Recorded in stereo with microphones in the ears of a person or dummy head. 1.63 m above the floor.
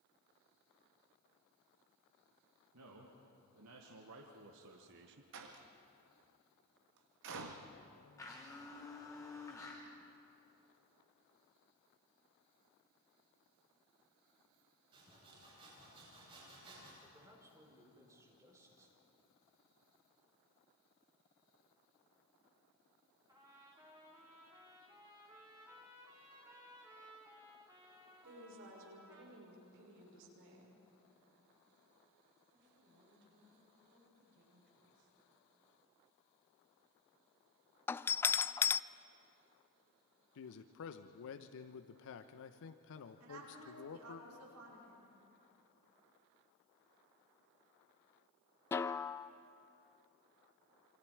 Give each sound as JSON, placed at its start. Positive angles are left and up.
{"t": 2.7, "sound": "a man speaking", "side_deg": -85, "distance_m": 2.5}
{"t": 5.3, "sound": "a door slam", "side_deg": -60, "distance_m": 1.7}
{"t": 8.2, "sound": "a blender", "side_deg": 10, "distance_m": 3.0}
{"t": 14.9, "sound": "sawing", "side_deg": -25, "distance_m": 10.0}
{"t": 17.0, "sound": "a man speaking", "side_deg": -15, "distance_m": 4.5}
{"t": 23.3, "sound": "a trumpet", "side_deg": -15, "distance_m": 2.5}
{"t": 28.2, "sound": "a woman speaking", "side_deg": -65, "distance_m": 5.5}
{"t": 32.5, "sound": "a woman speaking", "side_deg": -55, "distance_m": 8.5}
{"t": 37.9, "sound": "a doorbell", "side_deg": 20, "distance_m": 0.5}
{"t": 40.4, "sound": "a man speaking", "side_deg": 50, "distance_m": 1.0}
{"t": 43.2, "sound": "a woman speaking", "side_deg": -90, "distance_m": 6.0}
{"t": 48.7, "sound": "a snare drum", "side_deg": 20, "distance_m": 0.6}